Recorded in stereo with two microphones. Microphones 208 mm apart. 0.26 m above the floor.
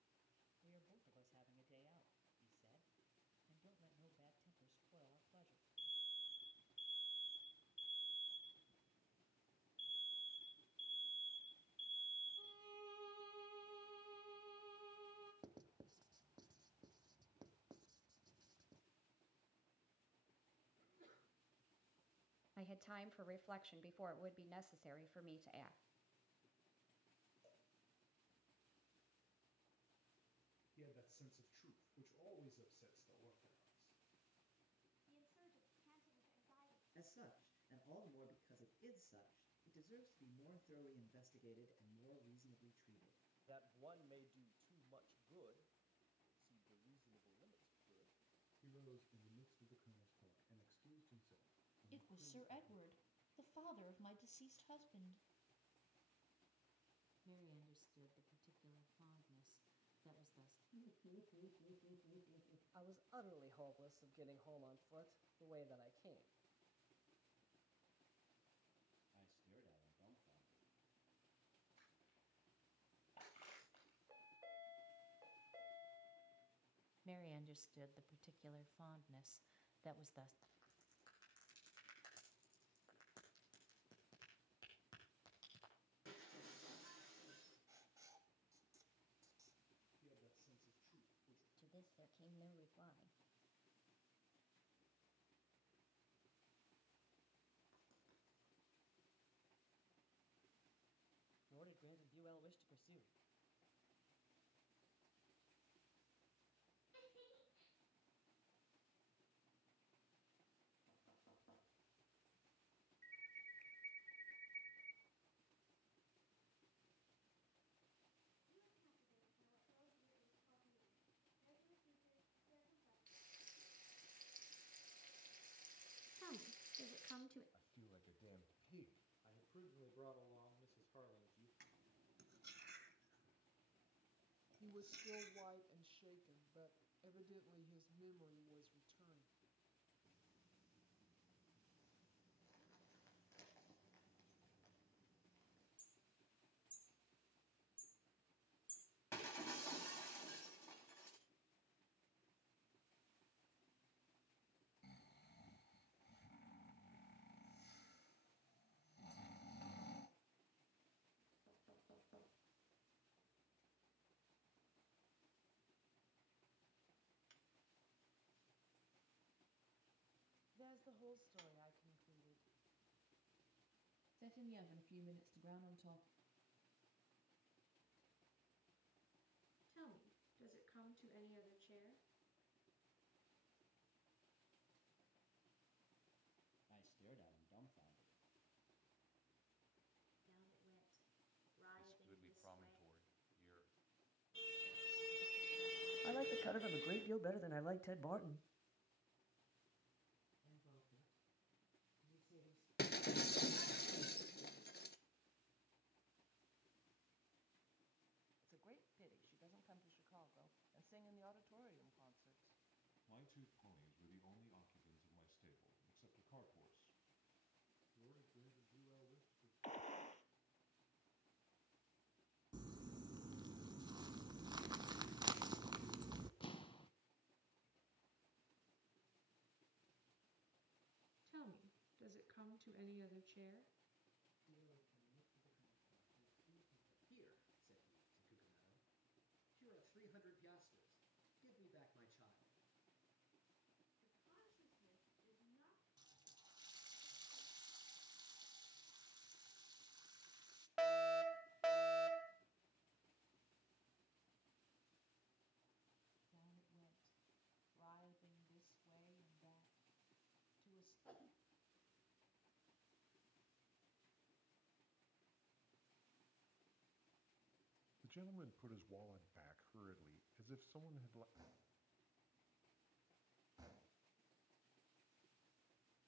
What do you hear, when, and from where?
0.6 s a man speaking: 30° right (ahead or behind), 1.8 m
5.8 s an alarm: 75° left (ahead or behind), 4.5 m
12.4 s a violin: 20° right (ahead or behind), 2 m
15.4 s writing: 20° right (ahead or behind), 0.7 m
20.8 s a sneeze: 40° right (ahead or behind), 4 m
22.6 s a woman speaking: 5° right (ahead or behind), 0.9 m
27.4 s a cowbell: 30° left (ahead or behind), 4.5 m
30.8 s a man speaking: 55° left (ahead or behind), 5.5 m
35.1 s a woman speaking: 5° right (ahead or behind), 3 m
37.0 s a man speaking: 45° left (ahead or behind), 3 m
43.5 s a man speaking: 25° right (ahead or behind), 1.2 m
48.6 s a man speaking: 10° left (ahead or behind), 4.5 m
51.9 s a woman speaking: 35° left (ahead or behind), 1.6 m
57.2 s a woman speaking: 20° right (ahead or behind), 2.5 m
60.7 s laughter: 80° left, 5.5 m
62.7 s a man speaking: 15° right (ahead or behind), 0.9 m
69.1 s a man speaking: 35° right (ahead or behind), 2.0 m
71.8 s crushing: 35° left (ahead or behind), 7.5 m
74.1 s a chime: 15° right (ahead or behind), 1.9 m
77.0 s a woman speaking: 5° right (ahead or behind), 1.0 m
80.4 s a crack: 20° left (ahead or behind), 5.5 m
86.0 s breaking glass: 85° left, 9.5 m
87.7 s writing: 15° right (ahead or behind), 1.4 m
90.0 s a man speaking: 40° left (ahead or behind), 7.5 m
91.6 s a woman speaking: 20° left (ahead or behind), 1.0 m
97.7 s writing: 75° left (ahead or behind), 7 m
101.5 s a man speaking: 25° left (ahead or behind), 0.9 m
106.9 s a giggle: 75° left (ahead or behind), 7.5 m
110.9 s knocking: 75° left (ahead or behind), 5.5 m
113.0 s an alarm: 35° right (ahead or behind), 1.2 m
118.5 s a woman speaking: 85° left, 9 m
123.1 s frying: 40° right (ahead or behind), 2 m
126.2 s a woman speaking: 5° left (ahead or behind), 3 m
127.5 s a man speaking: 25° left (ahead or behind), 1.2 m
129.2 s a man speaking: 30° left (ahead or behind), 3.5 m
131.6 s cutlery clinking: 55° right (ahead or behind), 1.2 m
134.6 s a woman speaking: 25° right (ahead or behind), 1.2 m
140.0 s crumpling: 15° left (ahead or behind), 4 m
145.8 s hammering: 20° left (ahead or behind), 4 m
149.1 s breaking glass: 10° left (ahead or behind), 8.5 m
154.8 s snoring: 55° left (ahead or behind), 0.7 m
161.5 s knocking: 75° left (ahead or behind), 4 m
167.3 s a squeak: 70° right (ahead or behind), 0.6 m
170.6 s a woman speaking: 25° right (ahead or behind), 1.2 m
174.2 s a woman speaking: 45° right (ahead or behind), 1.4 m
179.7 s a woman speaking: 65° left (ahead or behind), 4.5 m
186.7 s a man speaking: 35° left (ahead or behind), 1.4 m
190.3 s a woman speaking: 65° right (ahead or behind), 4 m
191.8 s a man speaking: 5° left (ahead or behind), 1.7 m
194.3 s a car horn: 75° left (ahead or behind), 4.5 m
196.0 s a man speaking: 10° left (ahead or behind), 1.1 m
200.4 s a woman speaking: 65° left (ahead or behind), 7.5 m
202.8 s breaking glass: 50° left (ahead or behind), 0.6 m
208.4 s a woman speaking: 10° right (ahead or behind), 1.2 m
213.1 s a man speaking: 40° left (ahead or behind), 1.7 m
217.9 s a man speaking: 15° left (ahead or behind), 5 m
219.6 s a gunshot: 35° left (ahead or behind), 0.8 m
222.5 s crumpling: 20° right (ahead or behind), 0.8 m
226.4 s an explosion: 25° left (ahead or behind), 0.7 m
231.3 s a woman speaking: 60° right (ahead or behind), 2.5 m
234.5 s a man speaking: 80° left, 7.5 m
237.1 s a man speaking: 75° left (ahead or behind), 4.5 m
244.0 s a woman speaking: 75° left (ahead or behind), 5.5 m
246.0 s a running tap: 20° right (ahead or behind), 0.8 m
250.8 s a fire alarm: centre (ahead or behind), 2 m
256.3 s a woman speaking: 25° left (ahead or behind), 2 m
261.1 s a whoosh: 5° left (ahead or behind), 2.0 m
268.0 s a man speaking: 10° right (ahead or behind), 0.9 m
271.4 s knocking: 15° right (ahead or behind), 1.4 m